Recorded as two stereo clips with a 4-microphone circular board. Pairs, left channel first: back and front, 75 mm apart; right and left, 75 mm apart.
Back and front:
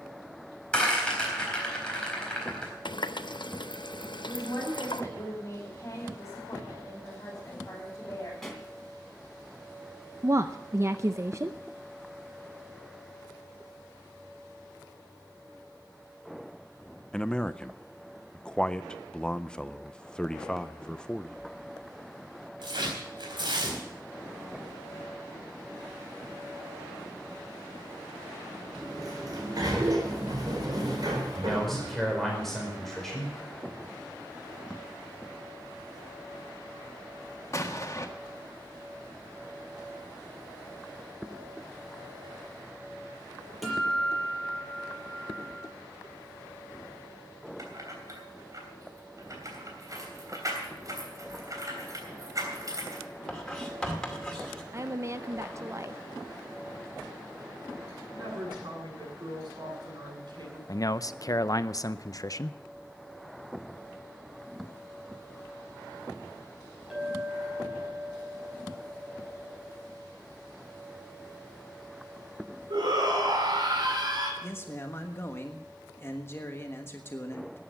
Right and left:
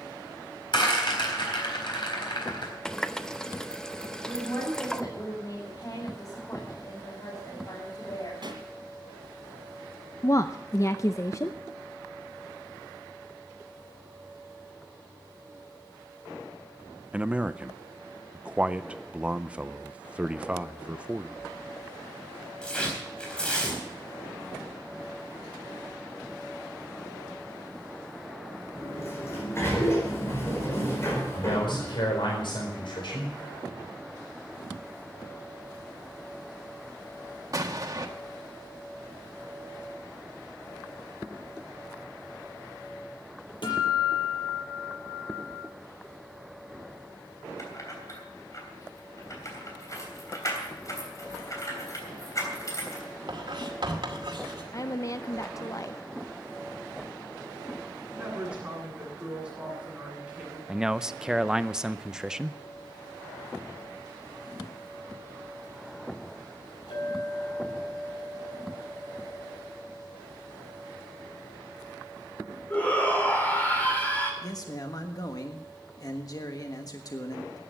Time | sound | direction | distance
0.7 | a rattle | 105° right | 4 m
2.9 | a running tap | 170° right | 0.6 m
4.2 | a woman speaking | 130° right | 5.5 m
8.4 | a pop | 95° left | 2.5 m
10.2 | a woman speaking | 45° right | 0.5 m
17.1 | a man speaking | 130° left | 0.5 m
22.6 | tearing paper | 10° right | 4.5 m
28.8 | a sliding door | 35° right | 4.5 m
31.3 | a man speaking | 95° right | 4.5 m
37.5 | an explosion | 130° left | 1.5 m
43.6 | a guitar | 90° right | 6 m
47.6 | keys jangling | 40° right | 3 m
53.3 | writing | 100° left | 2.5 m
54.7 | a woman speaking | 50° right | 0.6 m
58.1 | a woman speaking | 15° left | 7.5 m
60.7 | a man speaking | 170° left | 0.5 m
66.9 | a clink | 85° right | 5.5 m
72.7 | a shout | 20° right | 3.5 m
74.4 | a man speaking | 125° right | 1.3 m